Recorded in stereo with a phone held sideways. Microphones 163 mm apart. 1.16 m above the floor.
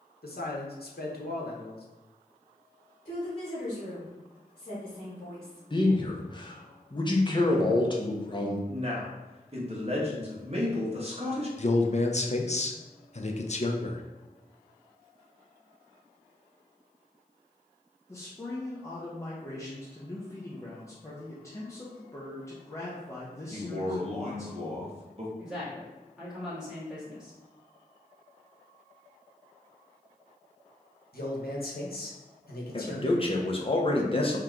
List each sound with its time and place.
0.2 s a man speaking: 70° left (ahead or behind), 0.9 m
3.0 s a woman speaking: 35° left (ahead or behind), 1.9 m
5.7 s a man speaking: 30° left (ahead or behind), 0.7 m
8.7 s a man speaking: 40° right (ahead or behind), 1.2 m
11.6 s a man speaking: 45° left (ahead or behind), 0.5 m
18.1 s a man speaking: 15° left (ahead or behind), 0.7 m
23.5 s a man speaking: 40° right (ahead or behind), 0.9 m
25.4 s a woman speaking: 5° right (ahead or behind), 2.0 m
31.1 s a man speaking: 70° left (ahead or behind), 1.0 m
32.7 s a man speaking: 35° left (ahead or behind), 0.7 m